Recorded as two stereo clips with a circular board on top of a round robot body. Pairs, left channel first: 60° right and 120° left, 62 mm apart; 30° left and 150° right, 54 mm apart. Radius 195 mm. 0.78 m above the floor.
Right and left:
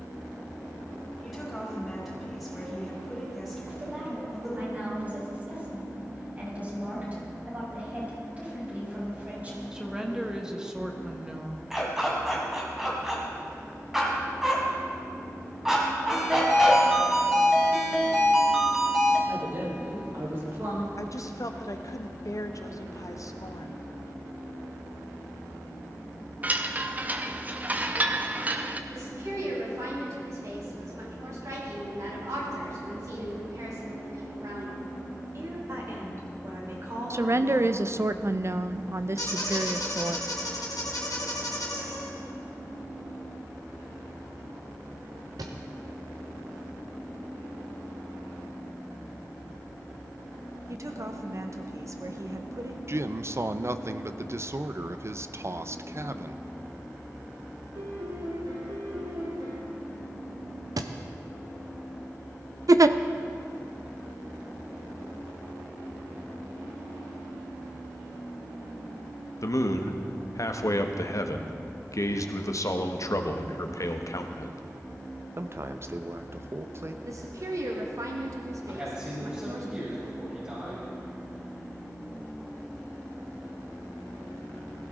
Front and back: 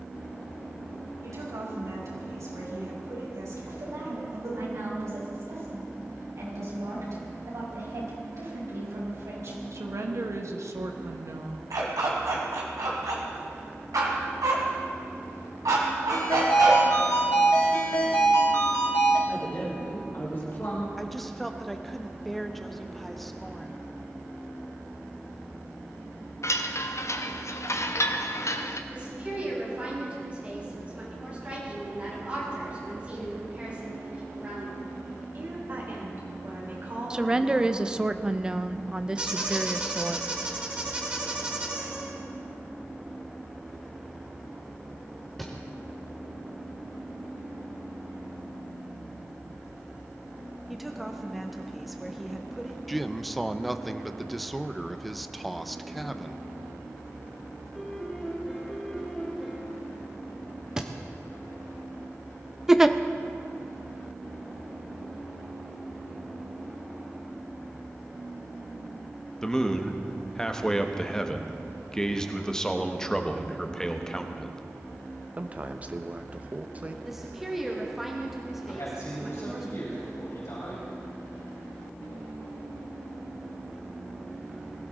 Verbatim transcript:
He took off the mantelpiece where he had put it The yesterday. bag I now possess a specimen, and it is marked about the head differently from the French. Surrender is a sort unknown. Evidently, I was plumb. I just felt that I couldn't bear Josie Pye's scorn. The superior refinement of his face was much more striking than that of Arthur's when seen in comparison with the people round him. Here I end what I may call Surrender is a sort unknown on this superior sword. He took off the mantelpiece where he had put it. Jim saw nothing but the disorder of his tossed cabin. The moon, halfway up the heaven, gazed with a solemn trouble in her pale countenance. Sometimes they will have to hold plate. The superior refinement of his face was much more striking.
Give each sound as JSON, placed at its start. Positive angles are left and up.
{"t": 1.2, "sound": "a woman speaking", "azimuth_deg": -150, "distance_m": 5.5}
{"t": 3.7, "sound": "a woman speaking", "azimuth_deg": -175, "distance_m": 5.5}
{"t": 9.7, "sound": "a woman speaking", "azimuth_deg": -165, "distance_m": 1.8}
{"t": 11.7, "sound": "a dog barking", "azimuth_deg": -155, "distance_m": 2.0}
{"t": 16.1, "sound": "a ringtone", "azimuth_deg": 40, "distance_m": 4.0}
{"t": 19.3, "sound": "a man speaking", "azimuth_deg": 75, "distance_m": 4.5}
{"t": 21.0, "sound": "a woman speaking", "azimuth_deg": -60, "distance_m": 1.3}
{"t": 26.4, "sound": "a chime", "azimuth_deg": 55, "distance_m": 0.7}
{"t": 28.9, "sound": "a woman speaking", "azimuth_deg": 145, "distance_m": 5.5}
{"t": 35.3, "sound": "a woman speaking", "azimuth_deg": 160, "distance_m": 3.5}
{"t": 37.1, "sound": "a woman speaking", "azimuth_deg": 140, "distance_m": 0.9}
{"t": 39.2, "sound": "a squeak", "azimuth_deg": -85, "distance_m": 2.5}
{"t": 45.4, "sound": "a thud", "azimuth_deg": 115, "distance_m": 0.9}
{"t": 50.7, "sound": "a woman speaking", "azimuth_deg": 120, "distance_m": 1.6}
{"t": 52.9, "sound": "a man speaking", "azimuth_deg": 115, "distance_m": 0.8}
{"t": 57.8, "sound": "a piano", "azimuth_deg": 115, "distance_m": 2.5}
{"t": 60.8, "sound": "a thud", "azimuth_deg": 130, "distance_m": 0.6}
{"t": 62.7, "sound": "a giggle", "azimuth_deg": 125, "distance_m": 0.6}
{"t": 69.4, "sound": "a man speaking", "azimuth_deg": -50, "distance_m": 1.4}
{"t": 75.4, "sound": "a man speaking", "azimuth_deg": 150, "distance_m": 1.1}
{"t": 77.0, "sound": "a woman speaking", "azimuth_deg": 125, "distance_m": 1.6}
{"t": 78.7, "sound": "a man speaking", "azimuth_deg": 55, "distance_m": 4.5}